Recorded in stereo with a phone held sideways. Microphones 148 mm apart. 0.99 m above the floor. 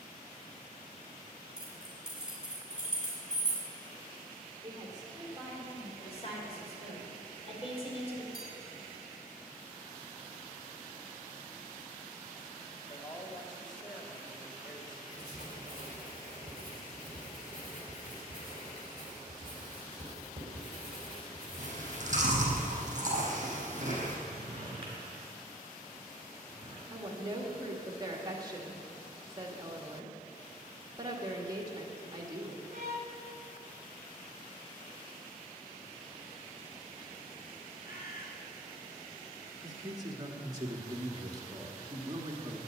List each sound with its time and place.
1.6 s keys jangling: 5° right (ahead or behind), 4 m
4.6 s a woman speaking: 25° right (ahead or behind), 3.5 m
6.0 s a woman speaking: 40° left (ahead or behind), 4 m
8.3 s a bell: 55° left (ahead or behind), 3.5 m
12.9 s a man speaking: 55° left (ahead or behind), 2.5 m
15.1 s writing: 35° right (ahead or behind), 3 m
21.6 s chewing: 55° right (ahead or behind), 4 m
24.3 s a drawer: 35° right (ahead or behind), 4 m
26.9 s a woman speaking: 25° right (ahead or behind), 1.9 m
32.7 s a violin: 60° right (ahead or behind), 1.6 m
37.9 s a bird: 80° left, 2.5 m
39.6 s a man speaking: 25° right (ahead or behind), 1.6 m